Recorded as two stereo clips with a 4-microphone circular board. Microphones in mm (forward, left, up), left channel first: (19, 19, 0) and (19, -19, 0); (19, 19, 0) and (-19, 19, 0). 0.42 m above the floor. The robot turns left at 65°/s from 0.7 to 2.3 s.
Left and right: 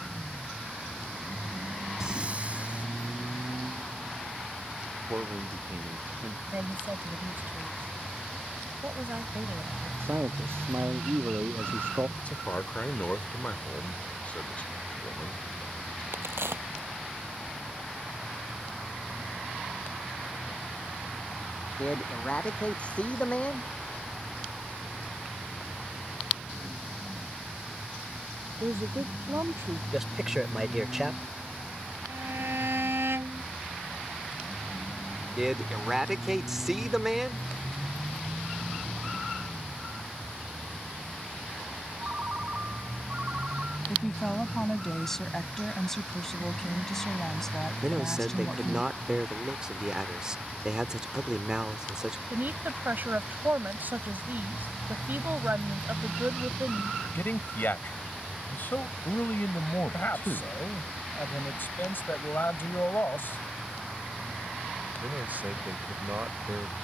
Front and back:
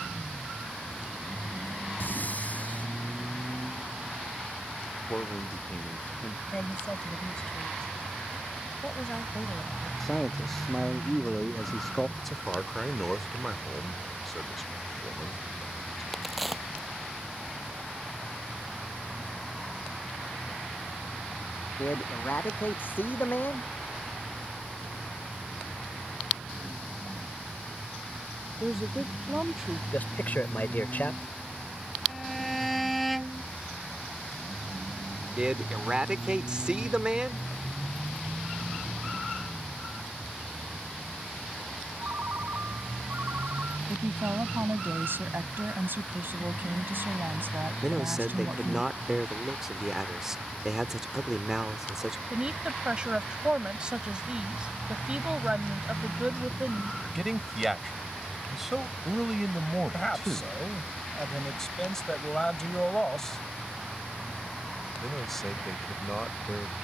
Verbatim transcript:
What were you thinking? Then he said to the street, what was I thinking about? Scientist smiling evilly as he stopped. It's a far cry north from my home, said this woman. Did Eradicate see the man? There's a big plum tree. Just picture it, my dear chap. Did Eradicate see the man? It befell upon a day Sir Ector and Sir Percival came to Sir Lancelot. Minnow said they could not bear the looks of the adders. They had such ugly mouths and such... Beneath the pressure of torments such as these, the feeble remnant of the good within you... Getting theatrical. And so early in the morning, perhaps too. So, at an expense that will add to your loss. Minnow said they could not bear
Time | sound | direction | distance
2.0 | breathing | 20° right | ?
4.9 | a man speaking | 50° right | ?
6.5 | a woman speaking | 60° right | ?
10.0 | a man speaking | 80° right | ?
12.2 | a man speaking | 85° left | ?
16.1 | a crack | 85° right | ?
21.8 | a man speaking | 35° left | ?
28.6 | a woman speaking | 95° right | ?
29.9 | a man speaking | 10° right | ?
32.1 | a violin | 85° right | ?
35.4 | a man speaking | 155° right | ?
42.0 | a ringtone | 145° right | ?
43.9 | a woman speaking | 170° left | ?
47.8 | a man speaking | 115° right | ?
52.3 | a woman speaking | 115° right | ?
57.0 | a man speaking | 100° left | ?
59.9 | a man speaking | 80° left | ?
65.0 | a man speaking | 75° right | ?